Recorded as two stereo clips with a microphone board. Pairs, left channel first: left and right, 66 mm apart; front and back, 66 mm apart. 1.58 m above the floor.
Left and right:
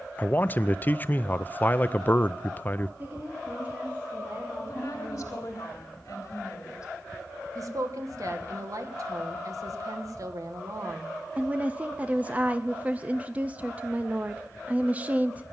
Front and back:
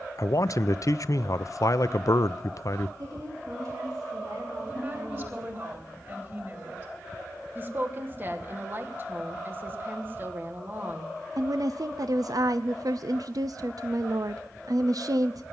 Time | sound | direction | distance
0.2 | a man speaking | 25° left | 0.5 m
3.0 | a woman speaking | 155° right | 3.5 m
4.6 | a woman speaking | 130° left | 3.5 m
7.5 | a woman speaking | 125° right | 1.7 m
11.4 | a woman speaking | 155° right | 0.5 m